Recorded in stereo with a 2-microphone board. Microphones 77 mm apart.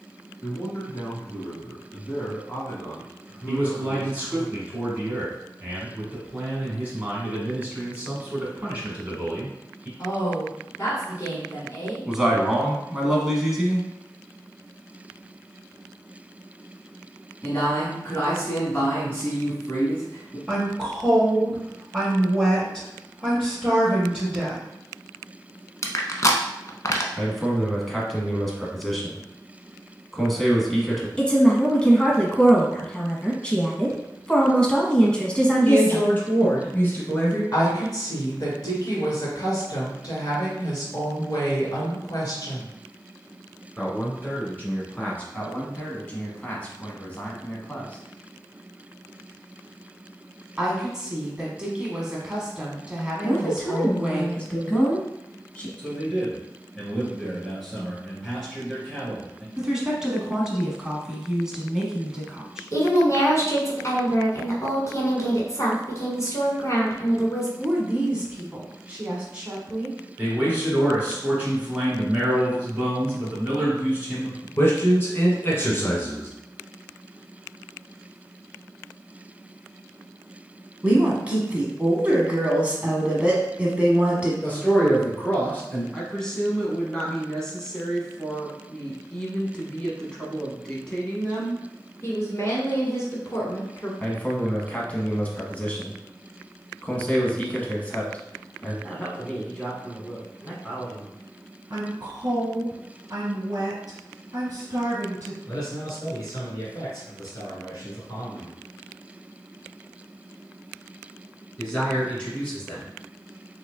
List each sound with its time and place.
0.4 s a man speaking: 30° left (ahead or behind), 1.6 m
3.5 s a man speaking: 20° right (ahead or behind), 1.6 m
10.0 s a woman speaking: 40° left (ahead or behind), 1.5 m
12.1 s a man speaking: 5° right (ahead or behind), 1.2 m
17.4 s a man speaking: 25° left (ahead or behind), 1.7 m
20.5 s a woman speaking: 10° right (ahead or behind), 2.5 m
25.8 s crushing: 45° left (ahead or behind), 0.6 m
27.2 s a man speaking: centre (ahead or behind), 1.1 m
31.2 s a woman speaking: 15° left (ahead or behind), 1.1 m
35.6 s a woman speaking: 25° left (ahead or behind), 1.6 m
37.5 s a woman speaking: 45° left (ahead or behind), 1.8 m
43.8 s a man speaking: 20° left (ahead or behind), 1.8 m
45.3 s a man speaking: 20° left (ahead or behind), 1.0 m
50.6 s a woman speaking: 10° right (ahead or behind), 1.0 m
53.2 s a woman speaking: 15° left (ahead or behind), 1.3 m
55.8 s a man speaking: 5° right (ahead or behind), 2.5 m
59.6 s a woman speaking: 10° right (ahead or behind), 1.3 m
62.7 s a woman speaking: 40° left (ahead or behind), 1.4 m
67.6 s a woman speaking: 15° right (ahead or behind), 1.0 m
70.2 s a man speaking: 20° right (ahead or behind), 2.5 m
74.6 s a man speaking: 30° left (ahead or behind), 1.5 m
80.8 s a woman speaking: 15° right (ahead or behind), 1.1 m
84.4 s a man speaking: 20° left (ahead or behind), 2.0 m
85.9 s a woman speaking: 10° left (ahead or behind), 1.2 m
92.0 s a woman speaking: 35° left (ahead or behind), 1.4 m
94.0 s a man speaking: 20° left (ahead or behind), 1.0 m
98.8 s a man speaking: 10° left (ahead or behind), 1.1 m
101.7 s a woman speaking: 45° right (ahead or behind), 1.5 m
105.5 s a man speaking: 40° left (ahead or behind), 2.0 m
111.6 s a man speaking: 15° left (ahead or behind), 2 m